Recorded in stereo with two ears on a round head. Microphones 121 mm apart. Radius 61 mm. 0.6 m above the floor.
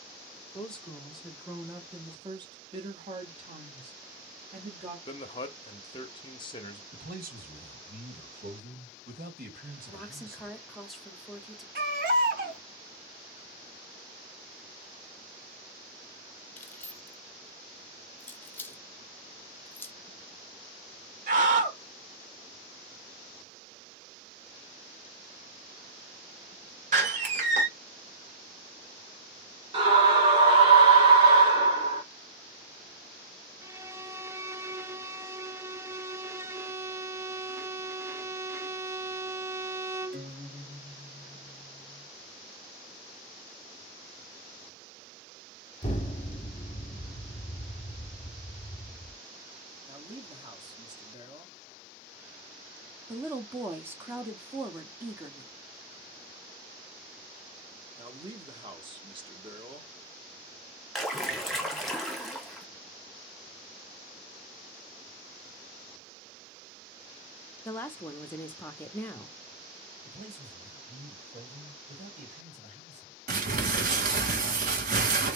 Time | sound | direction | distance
0.5 | a woman speaking | 10° left (ahead or behind) | 1.3 m
5.1 | a man speaking | 35° left (ahead or behind) | 1.0 m
6.9 | a man speaking | 75° right (ahead or behind) | 2.5 m
9.9 | a woman speaking | centre (ahead or behind) | 0.9 m
11.8 | a baby crying | 75° right (ahead or behind) | 2.5 m
16.6 | keys jangling | 15° left (ahead or behind) | 0.6 m
21.3 | a scream | 60° right (ahead or behind) | 1.6 m
26.9 | a door slam | 55° right (ahead or behind) | 1.9 m
29.7 | a scream | 40° right (ahead or behind) | 1.7 m
33.6 | a violin | 20° right (ahead or behind) | 0.6 m
40.1 | a guitar | 60° right (ahead or behind) | 2 m
45.8 | an explosion | 40° left (ahead or behind) | 1.3 m
49.9 | a man speaking | 35° right (ahead or behind) | 1.2 m
53.1 | a woman speaking | 15° right (ahead or behind) | 0.9 m
58.0 | a man speaking | 40° right (ahead or behind) | 1.3 m
61.0 | a splash | centre (ahead or behind) | 1.2 m
67.7 | a woman speaking | 15° left (ahead or behind) | 0.5 m
70.0 | a man speaking | 55° right (ahead or behind) | 2.5 m
73.3 | crumpling | 65° right (ahead or behind) | 2.5 m